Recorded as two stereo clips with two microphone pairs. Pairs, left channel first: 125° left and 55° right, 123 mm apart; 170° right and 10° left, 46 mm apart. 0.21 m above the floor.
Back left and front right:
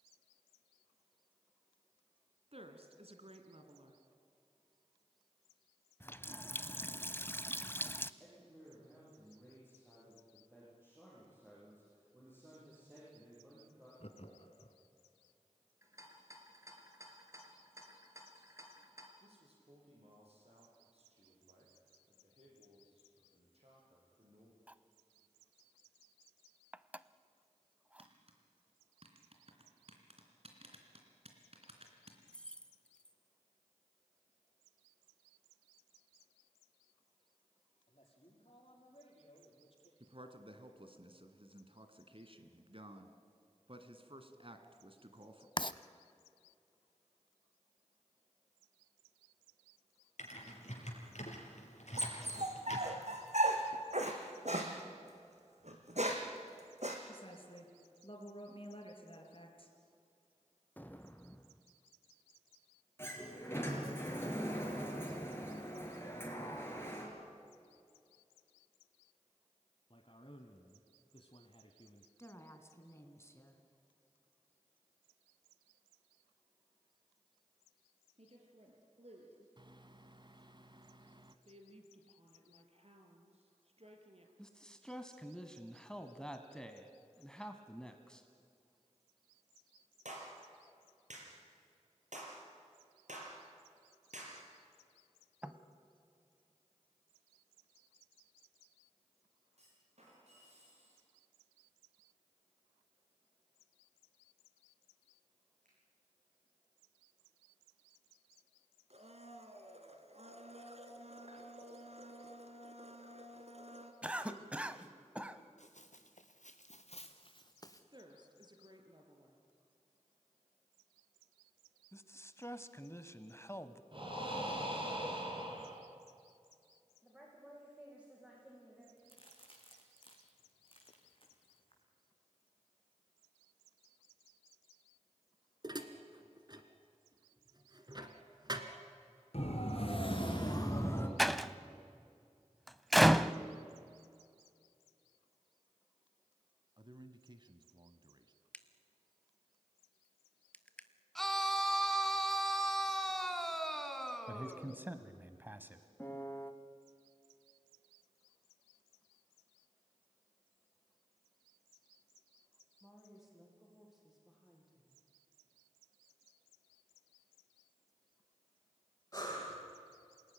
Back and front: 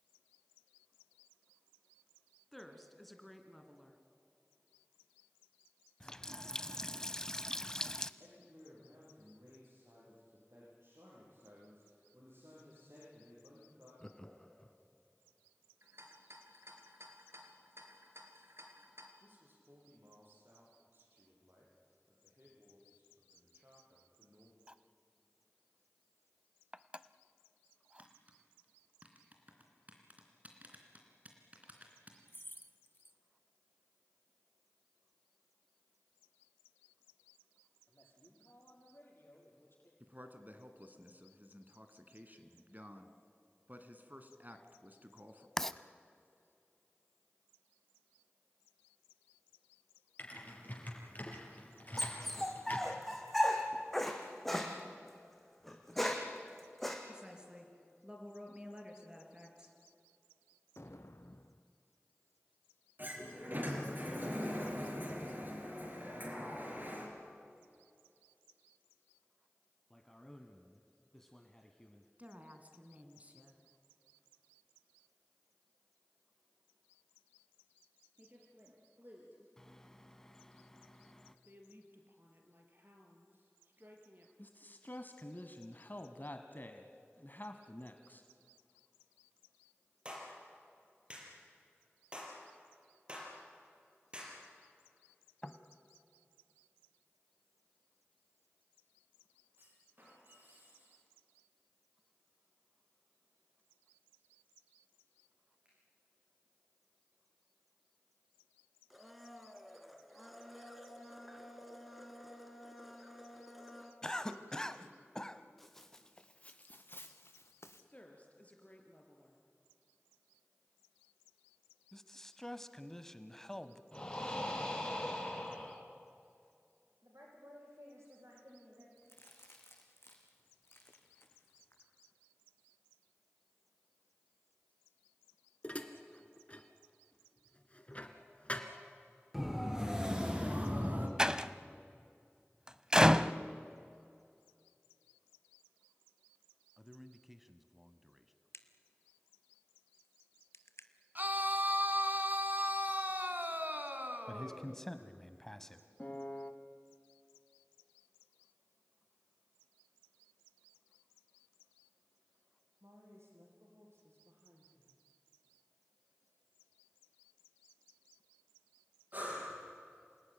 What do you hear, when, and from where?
2.5 s a woman speaking: 80° right, 2.5 m
6.0 s a running tap: 145° left, 0.7 m
8.2 s a man speaking: 15° left, 8.5 m
14.0 s laughter: 120° left, 2 m
15.8 s a rattle: 10° left, 3 m
19.2 s a man speaking: 20° right, 8.5 m
24.7 s cutlery clinking: 10° left, 0.6 m
28.0 s tapping: 35° right, 3 m
32.3 s keys jangling: 160° right, 1.1 m
37.9 s a man speaking: 165° left, 6.5 m
40.0 s a man speaking: 25° right, 2 m
45.6 s writing: 115° left, 0.6 m
50.2 s typing on a keyboard: 145° left, 4.5 m
52.0 s a dog barking: 80° right, 3 m
57.1 s a woman speaking: 85° left, 4.5 m
60.8 s an explosion: 160° right, 1.5 m
63.0 s a sliding door: 55° left, 4.5 m
69.9 s a man speaking: 120° left, 1.6 m
72.2 s a woman speaking: 60° left, 2.5 m
78.2 s a woman speaking: 30° right, 4 m
79.6 s a microwave: 90° right, 1.1 m
81.5 s a woman speaking: 25° right, 4 m
84.4 s a man speaking: 155° right, 1.3 m
90.0 s a clap: 50° right, 5 m
95.4 s knocking: 125° right, 1.1 m
99.6 s a clunk: 25° right, 8.5 m
105.7 s a finger snap: 50° right, 10 m
108.9 s a blender: 75° right, 2 m
114.0 s a cough: 120° right, 1.2 m
115.6 s running footsteps: 110° left, 2.5 m; by 117.8 s 170° right, 2 m
117.9 s a woman speaking: 110° right, 3.5 m
121.9 s a man speaking: 130° left, 1.1 m
123.9 s breathing: 95° right, 3.5 m
127.0 s a woman speaking: 25° left, 9.5 m
129.0 s a crack: 165° left, 4 m
135.6 s dishes clattering: 110° right, 1.8 m
139.3 s a siren: 100° left, 4 m; by 141.1 s 55° left, 2.5 m
141.2 s a door slam: 45° left, 0.7 m
146.8 s a man speaking: 70° right, 1.2 m
148.5 s a crack: 160° right, 1.0 m
151.2 s a scream: 40° left, 2.5 m
154.3 s a man speaking: 105° right, 1.3 m
156.0 s a piano: straight behind, 1.4 m
162.8 s a woman speaking: 30° left, 7.5 m
169.1 s breathing: 60° left, 5 m